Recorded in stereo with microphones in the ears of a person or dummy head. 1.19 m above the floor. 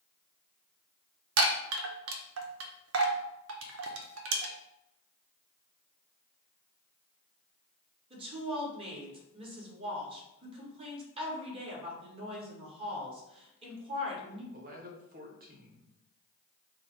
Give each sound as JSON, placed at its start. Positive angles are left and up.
{"t": 1.4, "sound": "a chime", "side_deg": -70, "distance_m": 0.5}
{"t": 8.1, "sound": "a woman speaking", "side_deg": -35, "distance_m": 1.7}
{"t": 14.5, "sound": "a man speaking", "side_deg": -40, "distance_m": 0.8}